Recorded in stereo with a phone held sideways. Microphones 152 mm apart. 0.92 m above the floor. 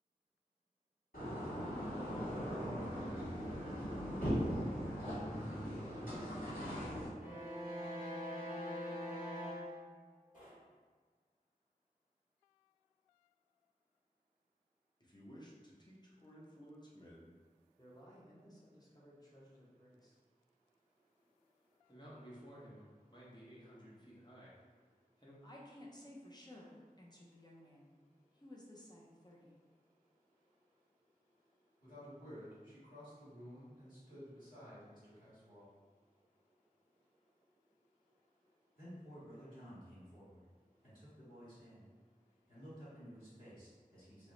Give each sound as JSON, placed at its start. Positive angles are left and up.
{"t": 1.1, "sound": "a door slam", "side_deg": 70, "distance_m": 1.7}
{"t": 7.2, "sound": "a violin", "side_deg": 60, "distance_m": 1.8}
{"t": 10.3, "sound": "knocking", "side_deg": 60, "distance_m": 1.5}
{"t": 15.0, "sound": "a man speaking", "side_deg": 30, "distance_m": 0.6}
{"t": 17.8, "sound": "a man speaking", "side_deg": 25, "distance_m": 0.7}
{"t": 21.9, "sound": "a man speaking", "side_deg": 30, "distance_m": 0.8}
{"t": 25.4, "sound": "a woman speaking", "side_deg": 25, "distance_m": 0.5}
{"t": 31.8, "sound": "a man speaking", "side_deg": 65, "distance_m": 1.8}
{"t": 38.8, "sound": "a man speaking", "side_deg": 65, "distance_m": 1.8}